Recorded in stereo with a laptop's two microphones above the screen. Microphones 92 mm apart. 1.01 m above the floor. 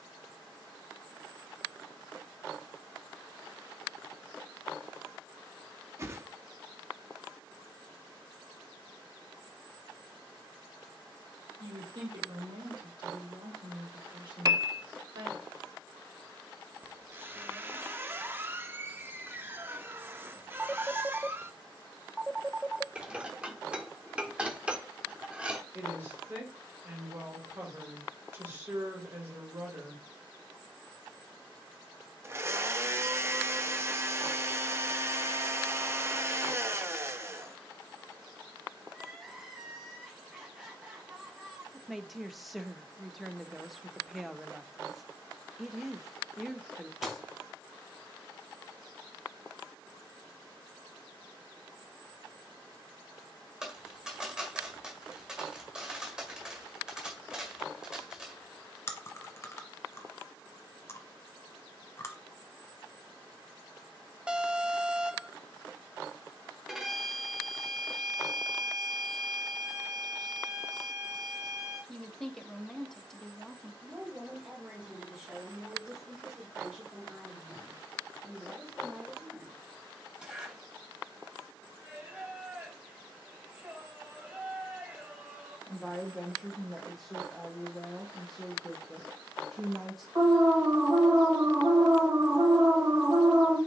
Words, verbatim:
You would think it romantic to be walking with a person that's fat. It is thick and well covered to serve as a rudder. My dear sir, returned the ghost with a pale reluctance, it is fearful. You would think it romantic to be walking. No woman ever intended to show a more disinterested friendship than I have done. And what has been my return? And I adventured and met with Sir Agravale and Sir Griflet, two knights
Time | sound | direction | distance
6.0 | a whoosh | 30° right (ahead or behind) | 0.7 m
11.6 | a woman speaking | 60° right (ahead or behind) | 3 m
14.4 | a piano | 40° right (ahead or behind) | 0.9 m
16.8 | a squeak | 25° right (ahead or behind) | 0.6 m
20.6 | a phone ringing | 5° right (ahead or behind) | 0.7 m
22.9 | dishes clattering | 10° right (ahead or behind) | 1.5 m
25.7 | a woman speaking | 30° right (ahead or behind) | 3.5 m
32.2 | a blender | 30° right (ahead or behind) | 0.8 m
38.9 | crying | 5° right (ahead or behind) | 4.5 m
41.7 | a woman speaking | centre (ahead or behind) | 0.9 m
47.0 | a dropped coin | 5° right (ahead or behind) | 4.5 m
53.6 | a dropped coin | 10° right (ahead or behind) | 1.8 m
58.9 | chewing | 30° left (ahead or behind) | 0.9 m
64.3 | an alarm | 10° right (ahead or behind) | 0.9 m
66.7 | a violin | 5° right (ahead or behind) | 1.4 m
71.9 | a woman speaking | 5° left (ahead or behind) | 1.5 m
73.8 | a woman speaking | 15° right (ahead or behind) | 3 m
80.2 | a zipper | 10° right (ahead or behind) | 5 m
81.8 | singing | 20° right (ahead or behind) | 4 m
85.7 | a woman speaking | centre (ahead or behind) | 0.8 m
90.2 | an alarm | 35° right (ahead or behind) | 3.5 m